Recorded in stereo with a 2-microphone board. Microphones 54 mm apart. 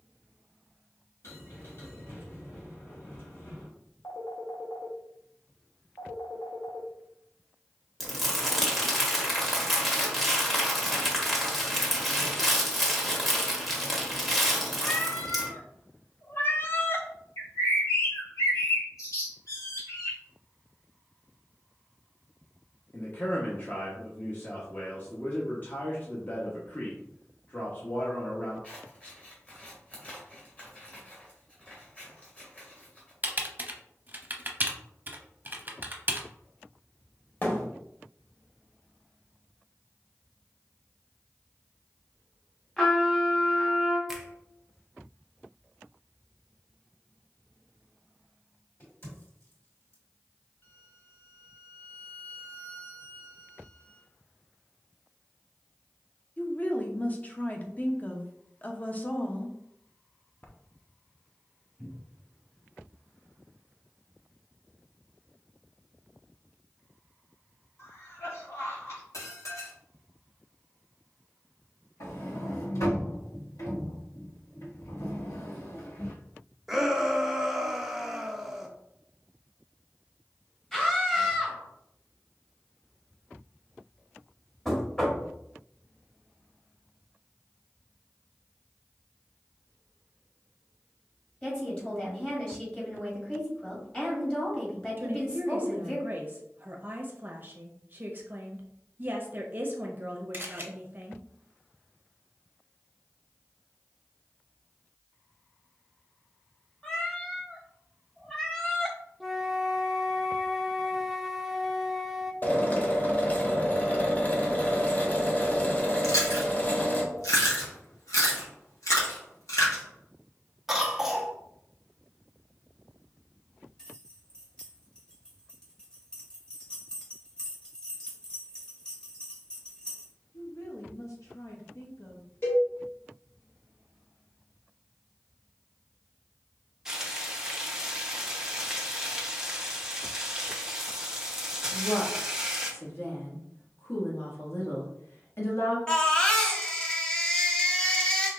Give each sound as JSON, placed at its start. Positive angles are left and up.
{"t": 1.2, "sound": "a bell", "side_deg": 50, "distance_m": 2.5}
{"t": 4.0, "sound": "a phone ringing", "side_deg": 50, "distance_m": 1.2}
{"t": 8.0, "sound": "crumpling", "side_deg": 5, "distance_m": 1.3}
{"t": 14.8, "sound": "a cat meowing", "side_deg": 40, "distance_m": 0.6}
{"t": 17.4, "sound": "a bird", "side_deg": 75, "distance_m": 2.0}
{"t": 22.9, "sound": "a man speaking", "side_deg": 35, "distance_m": 1.0}
{"t": 28.6, "sound": "scissors", "side_deg": 20, "distance_m": 2.0}
{"t": 33.2, "sound": "typing on a keyboard", "side_deg": -35, "distance_m": 0.6}
{"t": 37.4, "sound": "a thud", "side_deg": 40, "distance_m": 1.6}
{"t": 42.8, "sound": "a trumpet", "side_deg": 15, "distance_m": 2.0}
{"t": 44.1, "sound": "a finger snap", "side_deg": -5, "distance_m": 0.7}
{"t": 48.8, "sound": "a crack", "side_deg": 50, "distance_m": 2.5}
{"t": 50.6, "sound": "a violin", "side_deg": 35, "distance_m": 1.4}
{"t": 56.4, "sound": "a woman speaking", "side_deg": 30, "distance_m": 0.8}
{"t": 60.4, "sound": "writing", "side_deg": 35, "distance_m": 0.6}
{"t": 61.8, "sound": "a cupboard door", "side_deg": 15, "distance_m": 2.0}
{"t": 67.8, "sound": "a cough", "side_deg": 65, "distance_m": 2.0}
{"t": 69.1, "sound": "dishes clattering", "side_deg": 85, "distance_m": 1.4}
{"t": 72.0, "sound": "a sliding door", "side_deg": 70, "distance_m": 1.9}
{"t": 76.7, "sound": "a shout", "side_deg": -5, "distance_m": 0.9}
{"t": 80.7, "sound": "a scream", "side_deg": 10, "distance_m": 1.5}
{"t": 84.7, "sound": "knocking", "side_deg": 10, "distance_m": 1.4}
{"t": 91.4, "sound": "a woman speaking", "side_deg": 20, "distance_m": 2.0}
{"t": 95.0, "sound": "a woman speaking", "side_deg": -35, "distance_m": 0.9}
{"t": 100.3, "sound": "a camera shutter", "side_deg": -40, "distance_m": 0.8}
{"t": 106.8, "sound": "a cat meowing", "side_deg": 10, "distance_m": 0.8}
{"t": 109.2, "sound": "a flute", "side_deg": 0, "distance_m": 0.5}
{"t": 112.4, "sound": "a drill", "side_deg": 30, "distance_m": 0.8}
{"t": 116.0, "sound": "chewing", "side_deg": 75, "distance_m": 1.5}
{"t": 120.7, "sound": "a cough", "side_deg": -5, "distance_m": 1.2}
{"t": 123.8, "sound": "keys jangling", "side_deg": 10, "distance_m": 1.6}
{"t": 130.3, "sound": "a woman speaking", "side_deg": 75, "distance_m": 0.8}
{"t": 132.4, "sound": "a cowbell", "side_deg": 45, "distance_m": 2.0}
{"t": 136.8, "sound": "frying", "side_deg": -10, "distance_m": 0.8}
{"t": 141.7, "sound": "a woman speaking", "side_deg": 55, "distance_m": 1.6}
{"t": 145.9, "sound": "a baby crying", "side_deg": 20, "distance_m": 0.9}